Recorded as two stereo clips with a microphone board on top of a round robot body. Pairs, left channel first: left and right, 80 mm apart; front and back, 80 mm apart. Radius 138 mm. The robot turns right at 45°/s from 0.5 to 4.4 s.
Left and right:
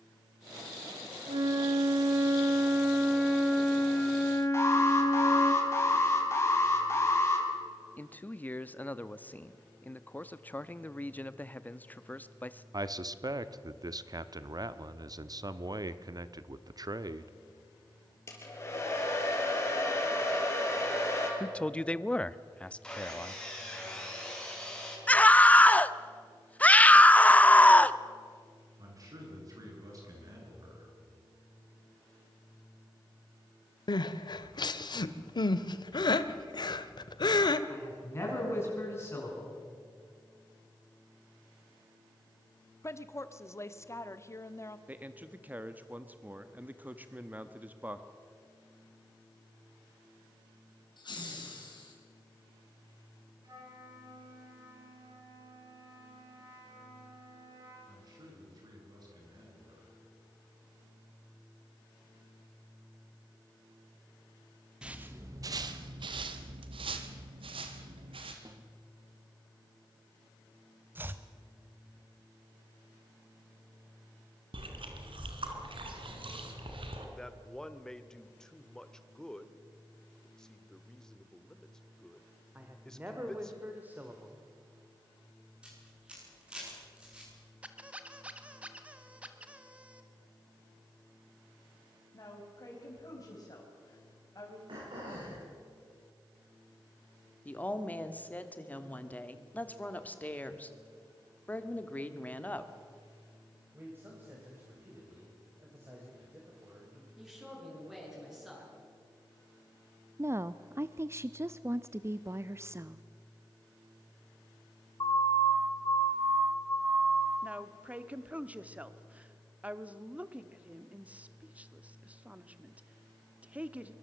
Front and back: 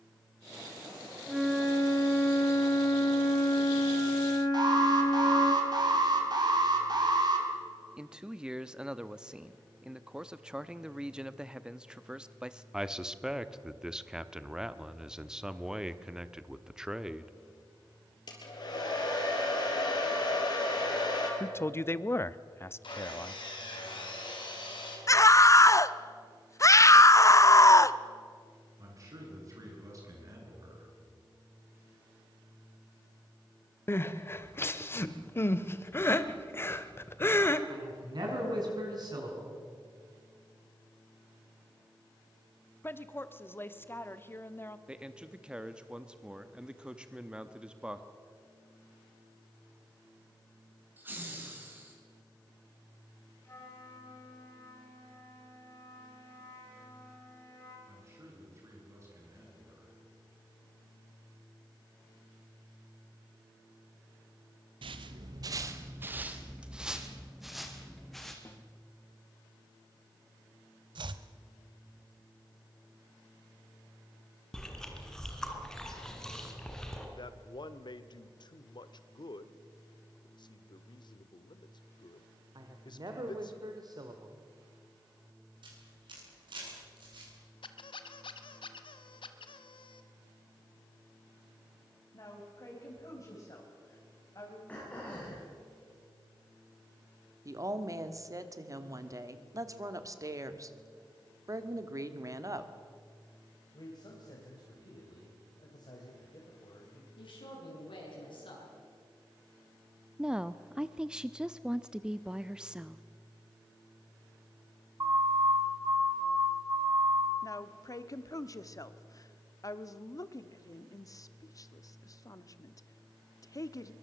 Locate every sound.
1.2 s a flute: 100° right, 5 m; by 5.5 s 45° left, 5 m
4.5 s an alarm: 145° left, 4 m
8.0 s a man speaking: 115° left, 1.0 m
12.7 s a man speaking: 100° right, 1.0 m
18.3 s a hair dryer: 30° left, 4 m
21.4 s a man speaking: 25° left, 0.8 m
22.8 s sawing: 10° left, 5.5 m
25.1 s a scream: 25° left, 1.1 m
28.8 s a man speaking: 135° right, 7 m
33.9 s crying: 60° left, 1.0 m
37.7 s a man speaking: 150° left, 7 m
42.8 s a woman speaking: 50° left, 1.5 m
44.9 s a man speaking: 120° right, 1.3 m
51.0 s laughter: 115° left, 6 m
53.4 s a flute: 55° right, 8 m
57.9 s a man speaking: 125° right, 7.5 m
64.8 s footsteps: 170° right, 0.7 m; by 68.3 s 85° right, 2 m
68.5 s a snare drum: 55° right, 2 m
71.0 s chopping: 155° right, 0.9 m
74.5 s chewing: 85° right, 3 m
77.2 s a man speaking: 10° left, 1.5 m
82.5 s a man speaking: 155° right, 1.9 m
85.6 s a camera shutter: 165° right, 8 m
87.6 s a squeak: 15° right, 1.3 m
92.1 s a woman speaking: 45° left, 4.5 m
94.7 s throat clearing: 70° right, 10 m
97.5 s a woman speaking: 155° left, 1.9 m
103.7 s a man speaking: 25° right, 4 m
107.2 s a man speaking: 5° right, 8.5 m
110.2 s a woman speaking: 110° right, 0.8 m
115.0 s a siren: 130° left, 5 m; by 117.3 s 150° left, 4.5 m
117.4 s a woman speaking: 25° right, 1.3 m